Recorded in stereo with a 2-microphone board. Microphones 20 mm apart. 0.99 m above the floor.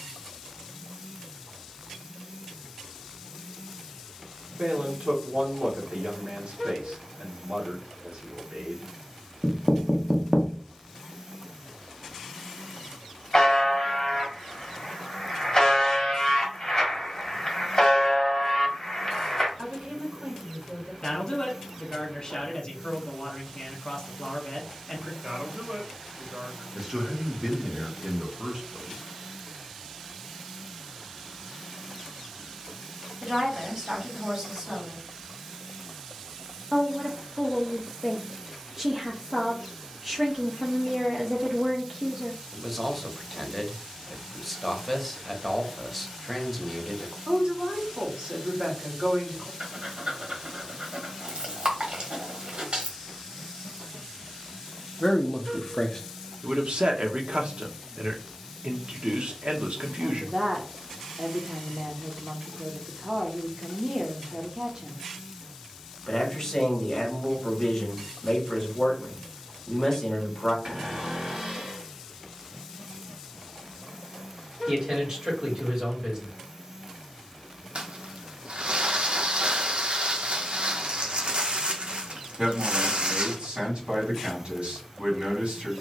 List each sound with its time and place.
4.6 s a man speaking: 70° right (ahead or behind), 0.9 m
9.4 s knocking: 30° left (ahead or behind), 0.5 m
13.3 s a buzzer: 25° left (ahead or behind), 1.4 m
19.6 s a woman speaking: 60° right (ahead or behind), 1.6 m
21.0 s a man speaking: 30° left (ahead or behind), 1.5 m
25.2 s a man speaking: 65° right (ahead or behind), 1.6 m
26.7 s a man speaking: 25° right (ahead or behind), 1.2 m
33.2 s a woman speaking: 35° right (ahead or behind), 1.9 m
36.7 s a woman speaking: 15° right (ahead or behind), 0.6 m
42.5 s a man speaking: 5° left (ahead or behind), 0.7 m
47.3 s a woman speaking: 60° right (ahead or behind), 1.7 m
49.6 s breathing: 55° right (ahead or behind), 1.0 m
55.0 s a man speaking: 20° left (ahead or behind), 0.6 m
56.4 s a man speaking: 65° right (ahead or behind), 0.7 m
60.0 s a woman speaking: 20° right (ahead or behind), 0.6 m
66.1 s a man speaking: 25° left (ahead or behind), 1.3 m
70.7 s a cupboard door: 65° right (ahead or behind), 1.7 m
74.7 s a man speaking: 40° right (ahead or behind), 1.7 m
77.8 s crumpling: 65° right (ahead or behind), 0.6 m
82.4 s a man speaking: 65° right (ahead or behind), 1.7 m